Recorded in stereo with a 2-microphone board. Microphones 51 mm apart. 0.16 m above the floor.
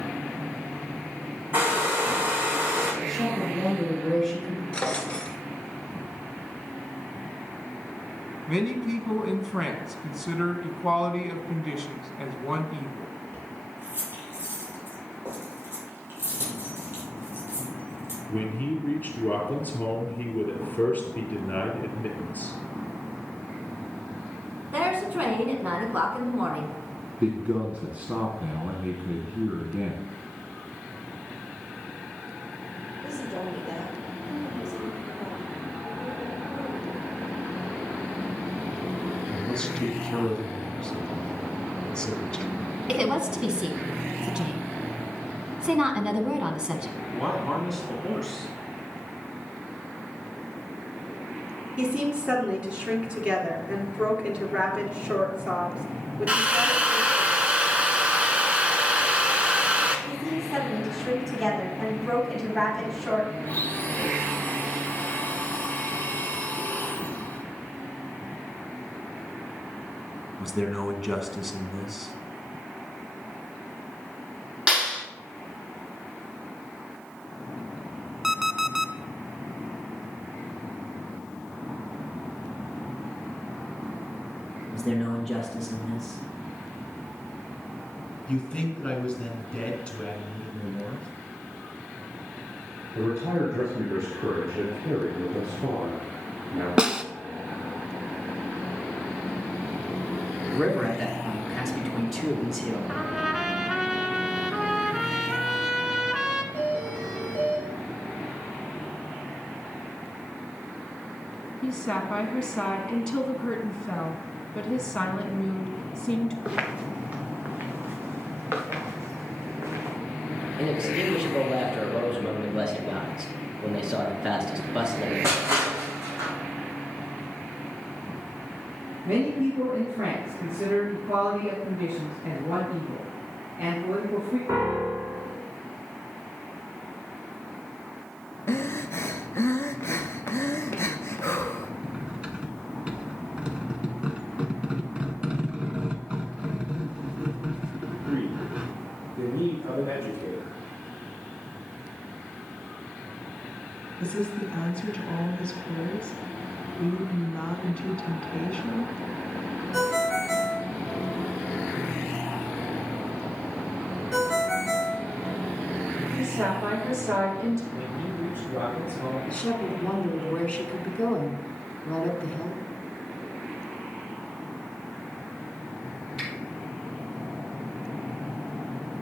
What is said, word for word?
Many people in France consider equality of conditions as one evil. When he reached Rockland's home, he would at first be denied admittance. There's a train at nine o'clock in the morning. The guns had stopped now, and they could hear again. This is only that. Let's take care of it. If it was to be secret, said Jane, say not another word on the subject. Why harness the horse? He seemed suddenly to shrink together and broke into rapid, short sobs, which he started to... He seemed suddenly to shrink together and broke into rapid, short... Was there no injustice in this? Was there no injustice in this? You think that I was then dead to add any more? The retired dressmaker's courage had carried with us far. Now. The river at that point passed between two of these hills. He sat by her side until the curtain fell, but his silent mood seemed inextinguishable laughter arose among the blessed gods when they saw the fastest bustling. Many people in France consider equality of conditions as one evil, and political freedom. Is this the answer to all his prayers? Lead me not into temptation? He sat by her side and when he reached Rockland's home, the shepherd wondered where she could be going. Right up the hill.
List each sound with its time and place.
1.5 s a hair dryer: 45° right (ahead or behind), 3.5 m
3.0 s a woman speaking: 5° left (ahead or behind), 2.5 m
4.7 s a drawer: 20° left (ahead or behind), 1.5 m
8.5 s a man speaking: 5° right (ahead or behind), 1.0 m
13.3 s keys jangling: 45° right (ahead or behind), 3.5 m
18.3 s a man speaking: 35° left (ahead or behind), 2.5 m
24.7 s a woman speaking: 35° right (ahead or behind), 1.8 m
27.2 s a man speaking: 30° right (ahead or behind), 1.2 m
33.0 s a woman speaking: 10° right (ahead or behind), 4.5 m
39.3 s a man speaking: 20° left (ahead or behind), 1.1 m
42.9 s a woman speaking: 20° right (ahead or behind), 1.1 m
47.1 s a man speaking: centre (ahead or behind), 4.5 m
51.8 s a woman speaking: 25° right (ahead or behind), 2.5 m
56.3 s a drill: 30° right (ahead or behind), 1.0 m
60.1 s a woman speaking: centre (ahead or behind), 4.5 m
63.5 s a blender: 35° left (ahead or behind), 2 m
70.4 s a man speaking: 5° right (ahead or behind), 1.1 m
74.7 s a clap: 20° right (ahead or behind), 4.5 m
78.2 s an alarm clock: 5° right (ahead or behind), 0.6 m
84.7 s a man speaking: centre (ahead or behind), 1.8 m
88.3 s a man speaking: 20° left (ahead or behind), 2.0 m
93.0 s a man speaking: 65° right (ahead or behind), 3 m
96.8 s a snare drum: 20° right (ahead or behind), 0.6 m
100.5 s a man speaking: centre (ahead or behind), 2.5 m
102.9 s a trumpet: 5° right (ahead or behind), 0.9 m
106.5 s a doorbell: 55° right (ahead or behind), 3.5 m
111.6 s a woman speaking: 15° left (ahead or behind), 1.1 m
116.5 s footsteps: 20° right (ahead or behind), 1.6 m; by 120.0 s 65° right (ahead or behind), 2.5 m
120.6 s a man speaking: 20° right (ahead or behind), 2.5 m
125.2 s crushing: 75° right (ahead or behind), 3 m
129.1 s a man speaking: 55° right (ahead or behind), 2.5 m
134.5 s a piano: 75° right (ahead or behind), 3 m
138.5 s breathing: 60° left (ahead or behind), 0.7 m
141.8 s cutlery clinking: 20° right (ahead or behind), 0.8 m
148.1 s a man speaking: 70° right (ahead or behind), 5 m
154.0 s a woman speaking: 25° left (ahead or behind), 1.1 m
159.7 s a ringtone: 5° right (ahead or behind), 1.3 m
166.1 s a woman speaking: 75° right (ahead or behind), 4 m
167.7 s a man speaking: 45° right (ahead or behind), 3.5 m
169.3 s a woman speaking: 25° left (ahead or behind), 1.6 m
176.2 s a finger snap: 10° right (ahead or behind), 4.5 m